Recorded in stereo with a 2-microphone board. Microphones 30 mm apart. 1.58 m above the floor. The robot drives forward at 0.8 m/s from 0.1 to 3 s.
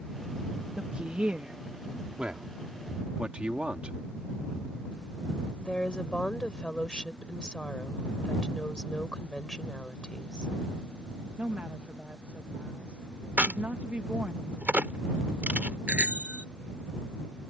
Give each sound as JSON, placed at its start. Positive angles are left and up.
{"t": 0.8, "sound": "a woman speaking", "side_deg": -30}
{"t": 2.2, "sound": "a man speaking", "side_deg": -30}
{"t": 5.6, "sound": "a woman speaking", "side_deg": 25}
{"t": 11.4, "sound": "a woman speaking", "side_deg": -50}
{"t": 13.4, "sound": "a crack", "side_deg": -70}
{"t": 15.9, "sound": "a bicycle bell", "side_deg": -55}